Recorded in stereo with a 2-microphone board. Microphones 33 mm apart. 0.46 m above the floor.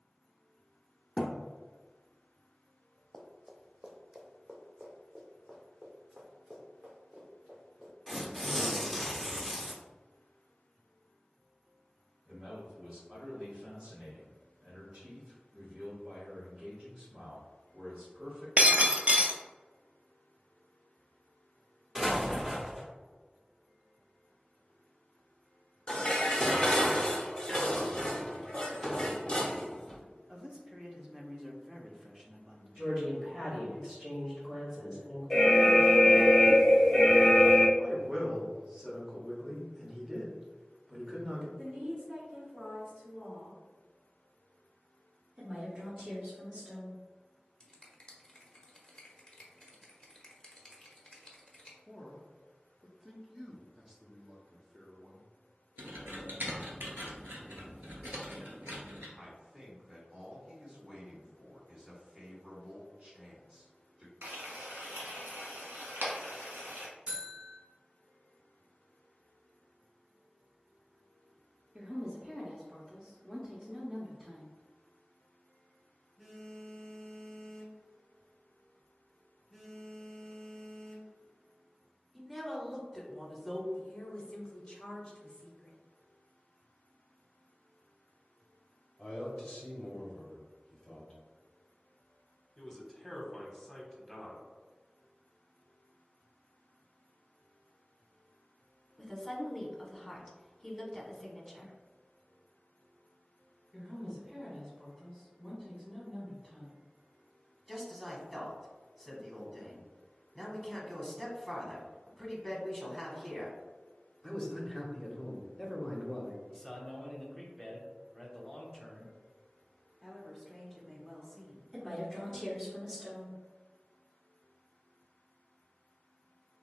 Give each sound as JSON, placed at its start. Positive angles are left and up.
{"t": 1.2, "sound": "a thud", "side_deg": 20, "distance_m": 0.9}
{"t": 3.1, "sound": "running footsteps", "side_deg": 5, "distance_m": 0.9}
{"t": 8.1, "sound": "tearing paper", "side_deg": 0, "distance_m": 0.7}
{"t": 12.2, "sound": "a man speaking", "side_deg": -30, "distance_m": 1.5}
{"t": 18.6, "sound": "breaking glass", "side_deg": -40, "distance_m": 0.6}
{"t": 21.9, "sound": "an explosion", "side_deg": -20, "distance_m": 1.1}
{"t": 25.9, "sound": "dishes clattering", "side_deg": 25, "distance_m": 0.7}
{"t": 30.3, "sound": "a man speaking", "side_deg": -20, "distance_m": 0.7}
{"t": 32.8, "sound": "a woman speaking", "side_deg": -15, "distance_m": 1.9}
{"t": 35.3, "sound": "an alarm", "side_deg": 15, "distance_m": 0.7}
{"t": 37.8, "sound": "a man speaking", "side_deg": -15, "distance_m": 1.3}
{"t": 41.6, "sound": "a woman speaking", "side_deg": -35, "distance_m": 1.9}
{"t": 45.4, "sound": "a woman speaking", "side_deg": -35, "distance_m": 1.1}
{"t": 47.6, "sound": "a finger snap", "side_deg": 25, "distance_m": 1.0}
{"t": 51.9, "sound": "a man speaking", "side_deg": -10, "distance_m": 0.8}
{"t": 55.8, "sound": "typing on a keyboard", "side_deg": -80, "distance_m": 1.2}
{"t": 59.2, "sound": "a man speaking", "side_deg": -30, "distance_m": 1.5}
{"t": 64.2, "sound": "frying", "side_deg": -85, "distance_m": 1.2}
{"t": 67.1, "sound": "a buzzer", "side_deg": -35, "distance_m": 1.5}
{"t": 71.8, "sound": "a woman speaking", "side_deg": -20, "distance_m": 0.7}
{"t": 76.2, "sound": "a phone buzzing", "side_deg": -5, "distance_m": 1.9}
{"t": 82.2, "sound": "a woman speaking", "side_deg": 0, "distance_m": 0.9}
{"t": 83.7, "sound": "a woman speaking", "side_deg": 30, "distance_m": 0.8}
{"t": 89.0, "sound": "a man speaking", "side_deg": 20, "distance_m": 1.7}
{"t": 92.6, "sound": "a man speaking", "side_deg": 10, "distance_m": 1.1}
{"t": 99.0, "sound": "a woman speaking", "side_deg": 10, "distance_m": 1.0}
{"t": 103.7, "sound": "a woman speaking", "side_deg": -5, "distance_m": 1.5}
{"t": 107.7, "sound": "a man speaking", "side_deg": 0, "distance_m": 1.3}
{"t": 114.2, "sound": "a man speaking", "side_deg": 15, "distance_m": 0.8}
{"t": 116.5, "sound": "a man speaking", "side_deg": 15, "distance_m": 0.9}
{"t": 120.0, "sound": "a woman speaking", "side_deg": 10, "distance_m": 1.0}
{"t": 121.7, "sound": "a woman speaking", "side_deg": 0, "distance_m": 1.1}